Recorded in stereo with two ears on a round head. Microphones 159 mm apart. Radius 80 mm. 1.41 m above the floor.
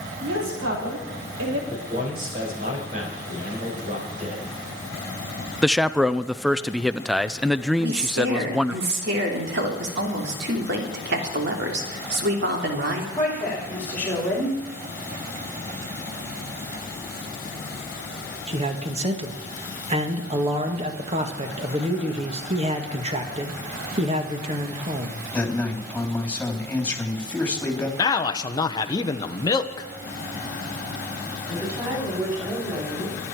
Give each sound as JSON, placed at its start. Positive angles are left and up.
{"t": 0.2, "sound": "a woman speaking", "side_deg": -80, "distance_m": 7.0}
{"t": 1.7, "sound": "a man speaking", "side_deg": -45, "distance_m": 6.0}
{"t": 5.6, "sound": "a man speaking", "side_deg": 0, "distance_m": 0.5}
{"t": 7.8, "sound": "a woman speaking", "side_deg": -70, "distance_m": 3.5}
{"t": 13.1, "sound": "a woman speaking", "side_deg": 10, "distance_m": 6.0}
{"t": 18.5, "sound": "a man speaking", "side_deg": -35, "distance_m": 2.0}
{"t": 25.3, "sound": "a man speaking", "side_deg": 10, "distance_m": 3.0}
{"t": 28.0, "sound": "a man speaking", "side_deg": 20, "distance_m": 1.0}
{"t": 31.5, "sound": "a woman speaking", "side_deg": -25, "distance_m": 9.0}